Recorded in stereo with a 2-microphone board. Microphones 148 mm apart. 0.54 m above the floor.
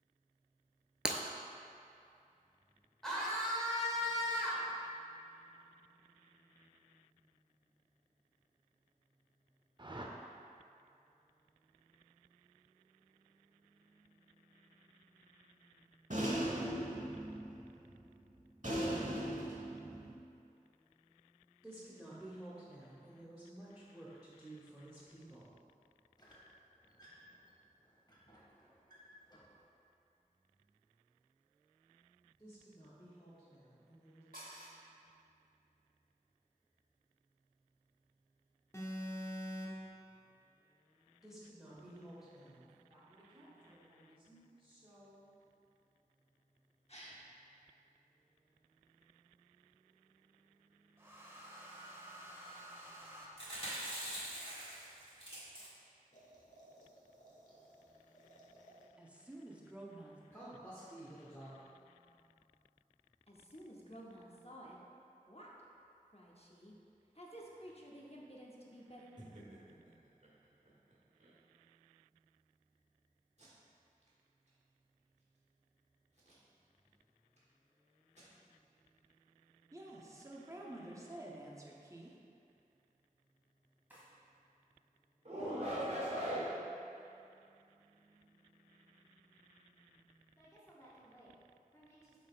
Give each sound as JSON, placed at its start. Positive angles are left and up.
{"t": 1.1, "sound": "breaking glass", "side_deg": -5, "distance_m": 0.5}
{"t": 3.0, "sound": "a scream", "side_deg": 5, "distance_m": 1.7}
{"t": 9.8, "sound": "a whoosh", "side_deg": -30, "distance_m": 0.5}
{"t": 16.1, "sound": "a rattle", "side_deg": -60, "distance_m": 0.9}
{"t": 21.6, "sound": "a woman speaking", "side_deg": 0, "distance_m": 1.7}
{"t": 26.2, "sound": "a squeak", "side_deg": 30, "distance_m": 1.3}
{"t": 32.4, "sound": "a woman speaking", "side_deg": 30, "distance_m": 1.4}
{"t": 34.3, "sound": "dishes clattering", "side_deg": -75, "distance_m": 1.1}
{"t": 38.7, "sound": "an alarm", "side_deg": 20, "distance_m": 0.9}
{"t": 41.2, "sound": "a woman speaking", "side_deg": -5, "distance_m": 1.8}
{"t": 42.8, "sound": "a woman speaking", "side_deg": -35, "distance_m": 1.6}
{"t": 46.9, "sound": "a gasp", "side_deg": 45, "distance_m": 1.1}
{"t": 51.0, "sound": "a hair dryer", "side_deg": -15, "distance_m": 0.8}
{"t": 53.4, "sound": "chewing", "side_deg": 40, "distance_m": 1.7}
{"t": 56.1, "sound": "boiling", "side_deg": 55, "distance_m": 1.1}
{"t": 59.0, "sound": "a woman speaking", "side_deg": -10, "distance_m": 0.6}
{"t": 60.3, "sound": "a man speaking", "side_deg": 10, "distance_m": 1.1}
{"t": 63.3, "sound": "a woman speaking", "side_deg": 45, "distance_m": 0.8}
{"t": 69.2, "sound": "laughter", "side_deg": -55, "distance_m": 1.4}
{"t": 73.4, "sound": "tape being pulled", "side_deg": -50, "distance_m": 1.3}
{"t": 79.7, "sound": "a woman speaking", "side_deg": -20, "distance_m": 0.7}
{"t": 83.9, "sound": "a drawer", "side_deg": -10, "distance_m": 1.8}
{"t": 85.2, "sound": "a shout", "side_deg": -55, "distance_m": 1.8}
{"t": 90.4, "sound": "a woman speaking", "side_deg": 20, "distance_m": 1.4}